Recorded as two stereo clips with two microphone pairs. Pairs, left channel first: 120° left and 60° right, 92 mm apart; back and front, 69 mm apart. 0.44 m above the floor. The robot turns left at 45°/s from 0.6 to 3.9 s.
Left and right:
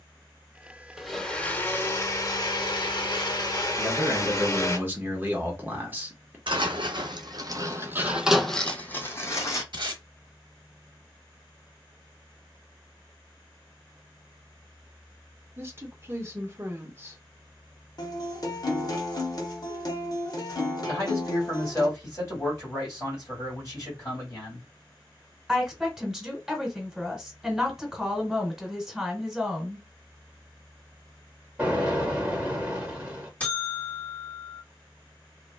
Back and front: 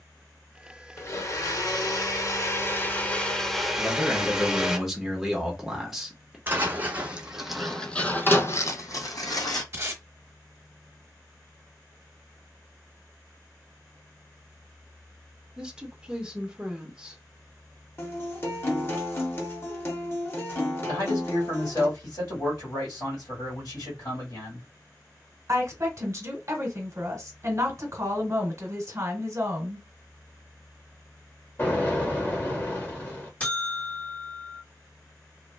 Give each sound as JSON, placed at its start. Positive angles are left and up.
{"t": 1.0, "sound": "a blender", "azimuth_deg": -145, "distance_m": 0.7}
{"t": 3.8, "sound": "a man speaking", "azimuth_deg": -70, "distance_m": 0.9}
{"t": 6.5, "sound": "footsteps", "azimuth_deg": -60, "distance_m": 1.0}
{"t": 9.7, "sound": "tape being pulled", "azimuth_deg": -45, "distance_m": 1.0}
{"t": 15.6, "sound": "a woman speaking", "azimuth_deg": -65, "distance_m": 0.8}
{"t": 18.0, "sound": "a guitar", "azimuth_deg": 140, "distance_m": 1.0}
{"t": 20.9, "sound": "a man speaking", "azimuth_deg": 175, "distance_m": 1.9}
{"t": 25.5, "sound": "a woman speaking", "azimuth_deg": 25, "distance_m": 1.3}
{"t": 31.6, "sound": "an explosion", "azimuth_deg": -130, "distance_m": 1.2}
{"t": 33.4, "sound": "a buzzer", "azimuth_deg": 165, "distance_m": 1.3}